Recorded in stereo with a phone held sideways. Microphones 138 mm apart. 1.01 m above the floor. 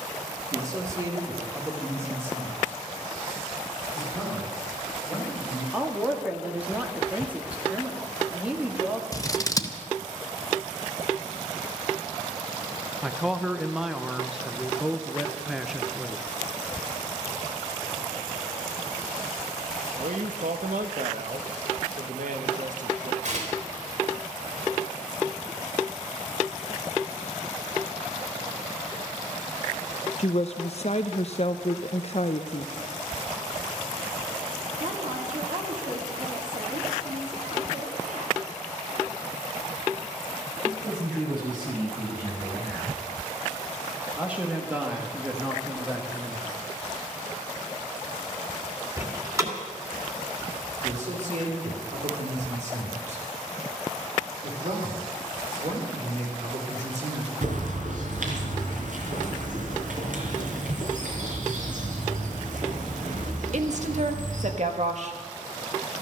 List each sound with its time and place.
0.5 s a man speaking: 25° right (ahead or behind), 2.5 m; by 5.6 s 10° right (ahead or behind), 7.5 m
5.7 s a woman speaking: 10° right (ahead or behind), 2 m
9.1 s scissors: 25° left (ahead or behind), 1.0 m
13.0 s a man speaking: centre (ahead or behind), 0.8 m
20.0 s a man speaking: 70° right (ahead or behind), 1.3 m
23.2 s tearing paper: 60° right (ahead or behind), 3.5 m
30.2 s a woman speaking: 50° left (ahead or behind), 0.6 m
34.8 s a woman speaking: 65° right (ahead or behind), 3 m
40.6 s a man speaking: 75° right (ahead or behind), 10 m
44.2 s a man speaking: 10° right (ahead or behind), 1.9 m
49.0 s a door slam: 25° right (ahead or behind), 2 m
50.8 s a man speaking: 55° right (ahead or behind), 3.5 m
57.4 s a bird: 70° right (ahead or behind), 3 m
63.5 s a woman speaking: 60° right (ahead or behind), 1.3 m